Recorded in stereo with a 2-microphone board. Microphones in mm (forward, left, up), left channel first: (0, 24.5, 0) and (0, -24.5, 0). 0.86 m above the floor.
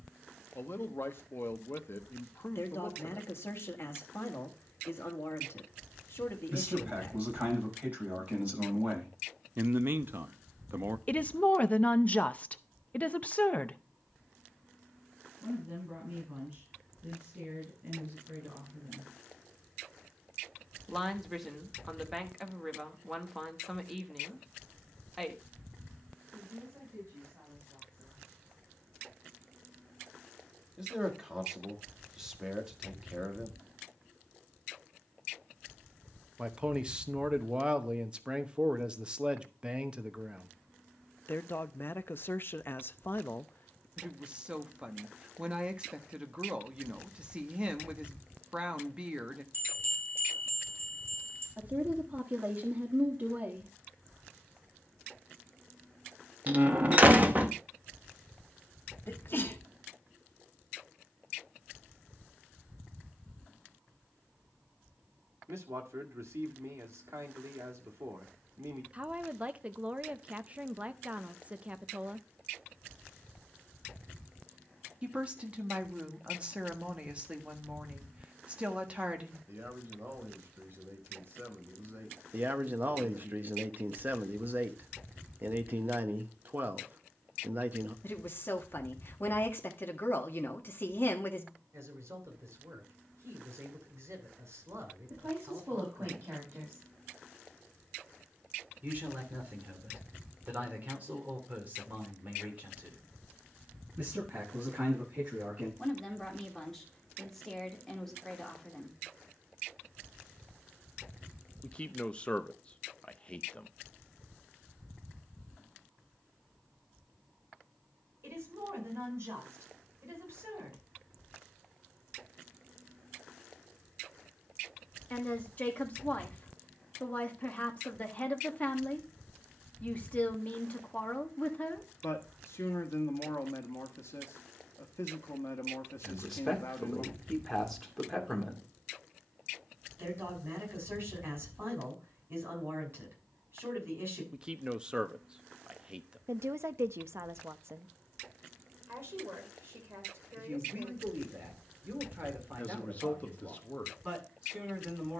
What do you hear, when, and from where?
0.6 s a man speaking: 55° left (ahead or behind), 0.9 m
2.5 s a man speaking: 60° left (ahead or behind), 1.7 m
6.5 s a man speaking: 35° right (ahead or behind), 5 m
9.6 s a man speaking: 50° right (ahead or behind), 0.5 m
11.1 s a woman speaking: 30° left (ahead or behind), 0.5 m
15.4 s a woman speaking: 25° right (ahead or behind), 7 m
20.9 s a woman speaking: 5° right (ahead or behind), 1.4 m
26.3 s a woman speaking: 45° right (ahead or behind), 4 m
30.8 s a man speaking: 10° right (ahead or behind), 1.7 m
36.4 s a man speaking: 20° right (ahead or behind), 0.8 m
41.3 s a man speaking: 50° left (ahead or behind), 0.5 m
44.0 s a woman speaking: 20° right (ahead or behind), 0.8 m
49.5 s a bell: 50° right (ahead or behind), 4 m
51.6 s a woman speaking: 40° right (ahead or behind), 1.3 m
56.5 s a door slam: 35° right (ahead or behind), 0.8 m
59.1 s a sneeze: 45° left (ahead or behind), 1.4 m
65.5 s a man speaking: 75° right (ahead or behind), 1.7 m
68.9 s a woman speaking: 25° right (ahead or behind), 0.5 m
75.0 s a woman speaking: 25° right (ahead or behind), 1.5 m
79.5 s a man speaking: 50° right (ahead or behind), 3.5 m
82.3 s a man speaking: 40° right (ahead or behind), 0.9 m
88.0 s a woman speaking: 50° left (ahead or behind), 1.5 m
91.7 s a man speaking: 75° right (ahead or behind), 3 m
95.1 s a woman speaking: 45° right (ahead or behind), 5 m
98.8 s a man speaking: 35° right (ahead or behind), 3 m
104.0 s a man speaking: 35° right (ahead or behind), 7 m
105.8 s a woman speaking: 10° left (ahead or behind), 2.5 m
111.6 s a man speaking: 25° left (ahead or behind), 0.6 m
118.2 s a woman speaking: 65° right (ahead or behind), 4 m
125.1 s a woman speaking: 35° left (ahead or behind), 1.7 m
132.0 s a man speaking: 70° left (ahead or behind), 1.2 m
136.0 s a man speaking: 5° left (ahead or behind), 2.5 m
140.0 s a man speaking: 50° right (ahead or behind), 6 m
144.3 s a man speaking: 20° right (ahead or behind), 0.6 m
146.3 s a woman speaking: 60° right (ahead or behind), 0.6 m
148.9 s a woman speaking: 55° right (ahead or behind), 2.5 m
150.4 s a man speaking: 40° right (ahead or behind), 3 m
152.6 s a man speaking: 35° left (ahead or behind), 1.2 m
154.0 s a man speaking: 30° right (ahead or behind), 7 m